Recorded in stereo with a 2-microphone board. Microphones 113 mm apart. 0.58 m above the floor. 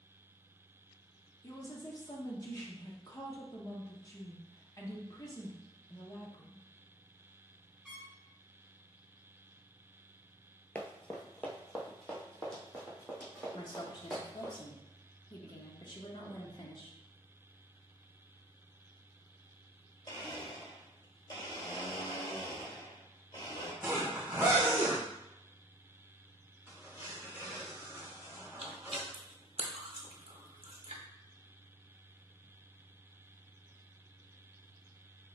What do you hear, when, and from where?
1.4 s a woman speaking: 30° left (ahead or behind), 0.8 m
7.8 s a trumpet: centre (ahead or behind), 1.1 m
10.8 s running footsteps: 15° left (ahead or behind), 0.6 m; by 14.5 s 5° left (ahead or behind), 2.5 m
13.5 s a woman speaking: 45° left (ahead or behind), 0.8 m
20.1 s a blender: 40° left (ahead or behind), 1.0 m
23.8 s a zipper: 15° right (ahead or behind), 2.0 m
28.6 s chewing: 60° right (ahead or behind), 0.6 m